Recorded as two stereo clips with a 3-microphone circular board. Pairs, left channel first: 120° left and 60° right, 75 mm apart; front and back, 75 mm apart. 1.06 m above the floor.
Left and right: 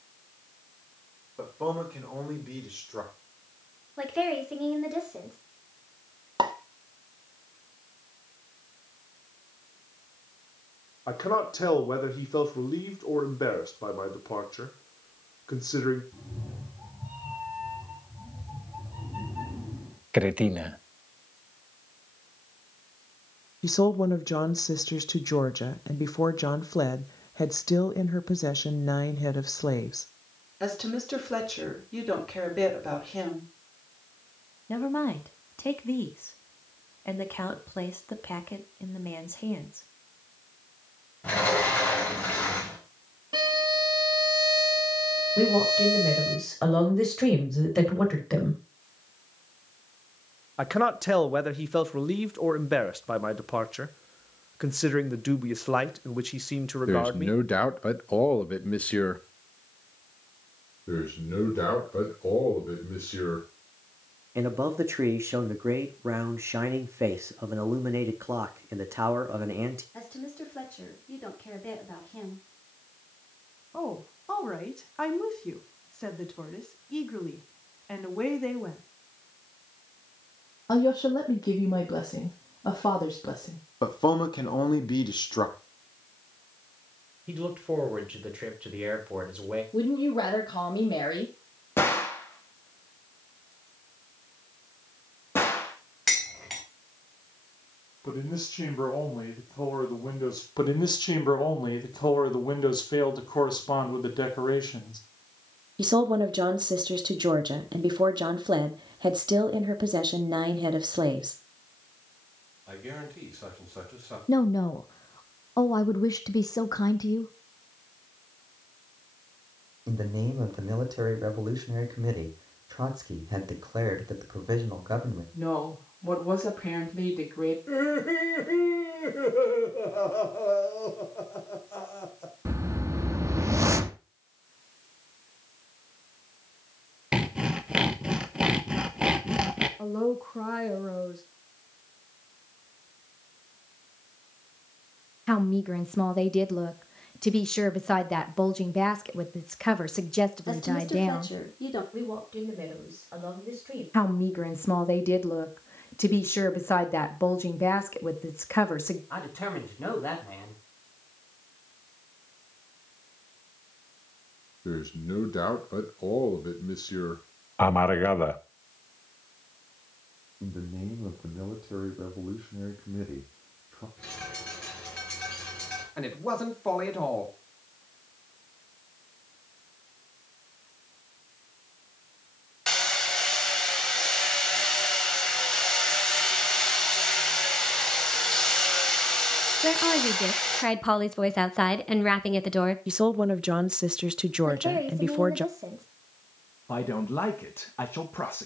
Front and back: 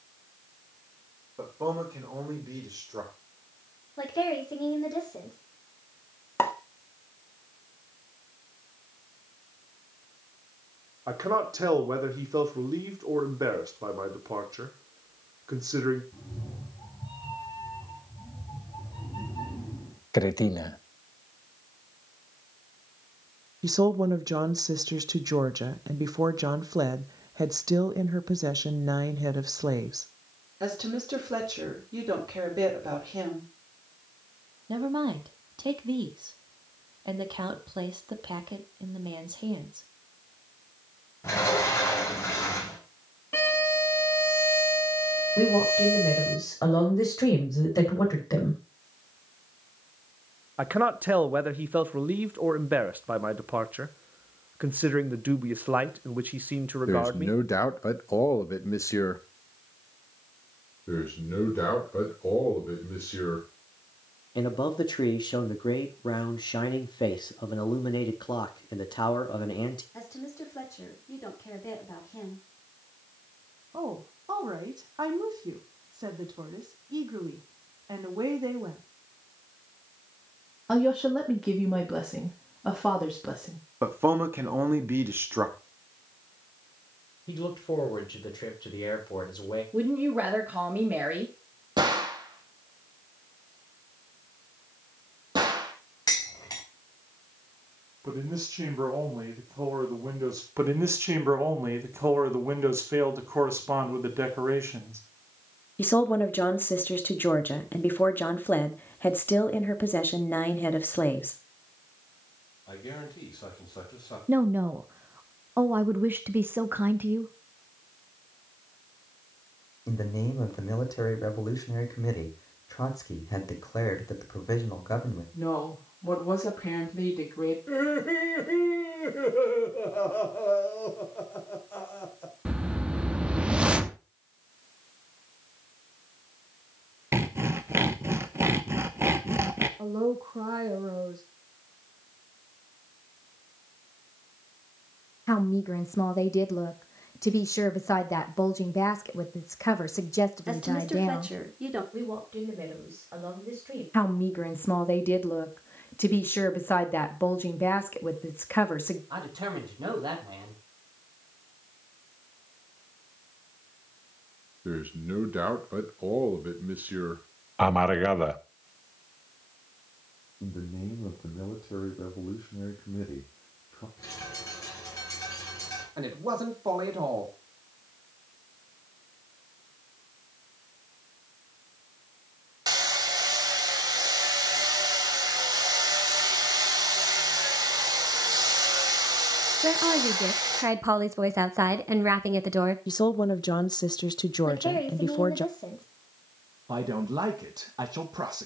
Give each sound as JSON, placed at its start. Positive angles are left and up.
{"t": 1.4, "sound": "a man speaking", "azimuth_deg": -135, "distance_m": 5.0}
{"t": 4.0, "sound": "a woman speaking", "azimuth_deg": 20, "distance_m": 4.0}
{"t": 6.4, "sound": "a pop", "azimuth_deg": -55, "distance_m": 1.2}
{"t": 11.1, "sound": "a man speaking", "azimuth_deg": 150, "distance_m": 2.0}
{"t": 16.1, "sound": "a cat meowing", "azimuth_deg": 10, "distance_m": 6.0}
{"t": 20.1, "sound": "a man speaking", "azimuth_deg": 10, "distance_m": 0.5}
{"t": 23.6, "sound": "a woman speaking", "azimuth_deg": 150, "distance_m": 0.8}
{"t": 30.6, "sound": "a woman speaking", "azimuth_deg": -150, "distance_m": 4.5}
{"t": 34.7, "sound": "a woman speaking", "azimuth_deg": 180, "distance_m": 1.5}
{"t": 41.2, "sound": "a sliding door", "azimuth_deg": 50, "distance_m": 6.0}
{"t": 43.3, "sound": "a violin", "azimuth_deg": -55, "distance_m": 2.0}
{"t": 45.4, "sound": "a woman speaking", "azimuth_deg": 35, "distance_m": 4.5}
{"t": 50.6, "sound": "a man speaking", "azimuth_deg": -145, "distance_m": 0.6}
{"t": 56.9, "sound": "a man speaking", "azimuth_deg": 45, "distance_m": 0.7}
{"t": 60.9, "sound": "a man speaking", "azimuth_deg": 60, "distance_m": 4.0}
{"t": 64.3, "sound": "a man speaking", "azimuth_deg": -10, "distance_m": 1.6}
{"t": 69.9, "sound": "a woman speaking", "azimuth_deg": 50, "distance_m": 5.5}
{"t": 73.7, "sound": "a woman speaking", "azimuth_deg": -160, "distance_m": 2.5}
{"t": 80.7, "sound": "a woman speaking", "azimuth_deg": 85, "distance_m": 2.5}
{"t": 83.8, "sound": "a man speaking", "azimuth_deg": 125, "distance_m": 1.6}
{"t": 87.3, "sound": "a man speaking", "azimuth_deg": 15, "distance_m": 4.0}
{"t": 89.7, "sound": "a woman speaking", "azimuth_deg": 115, "distance_m": 2.5}
{"t": 91.8, "sound": "a gunshot", "azimuth_deg": 175, "distance_m": 2.0}
{"t": 96.1, "sound": "dishes clattering", "azimuth_deg": 30, "distance_m": 3.5}
{"t": 98.0, "sound": "a man speaking", "azimuth_deg": 150, "distance_m": 2.5}
{"t": 100.6, "sound": "a man speaking", "azimuth_deg": 130, "distance_m": 2.5}
{"t": 105.8, "sound": "a woman speaking", "azimuth_deg": -60, "distance_m": 1.6}
{"t": 112.7, "sound": "a man speaking", "azimuth_deg": 25, "distance_m": 6.5}
{"t": 114.3, "sound": "a woman speaking", "azimuth_deg": 125, "distance_m": 0.8}
{"t": 119.9, "sound": "a man speaking", "azimuth_deg": -35, "distance_m": 2.5}
{"t": 125.3, "sound": "a woman speaking", "azimuth_deg": 50, "distance_m": 6.0}
{"t": 127.7, "sound": "laughter", "azimuth_deg": 65, "distance_m": 3.0}
{"t": 132.4, "sound": "a whoosh", "azimuth_deg": -105, "distance_m": 0.8}
{"t": 137.1, "sound": "sawing", "azimuth_deg": -135, "distance_m": 1.0}
{"t": 139.8, "sound": "a woman speaking", "azimuth_deg": -150, "distance_m": 1.3}
{"t": 145.3, "sound": "a woman speaking", "azimuth_deg": 40, "distance_m": 1.2}
{"t": 150.5, "sound": "a woman speaking", "azimuth_deg": 105, "distance_m": 2.5}
{"t": 151.9, "sound": "a woman speaking", "azimuth_deg": -125, "distance_m": 5.0}
{"t": 153.9, "sound": "a woman speaking", "azimuth_deg": 65, "distance_m": 1.4}
{"t": 159.1, "sound": "a man speaking", "azimuth_deg": -175, "distance_m": 4.5}
{"t": 164.7, "sound": "a man speaking", "azimuth_deg": 120, "distance_m": 1.3}
{"t": 167.6, "sound": "a man speaking", "azimuth_deg": 100, "distance_m": 0.6}
{"t": 170.4, "sound": "a man speaking", "azimuth_deg": 25, "distance_m": 2.0}
{"t": 174.0, "sound": "a bird", "azimuth_deg": 45, "distance_m": 5.5}
{"t": 176.0, "sound": "a man speaking", "azimuth_deg": -160, "distance_m": 2.0}
{"t": 182.7, "sound": "hammering", "azimuth_deg": -160, "distance_m": 1.9}
{"t": 189.6, "sound": "a woman speaking", "azimuth_deg": -160, "distance_m": 0.9}
{"t": 192.9, "sound": "a woman speaking", "azimuth_deg": 20, "distance_m": 0.5}
{"t": 194.4, "sound": "a woman speaking", "azimuth_deg": -20, "distance_m": 2.0}
{"t": 196.7, "sound": "a man speaking", "azimuth_deg": 175, "distance_m": 1.3}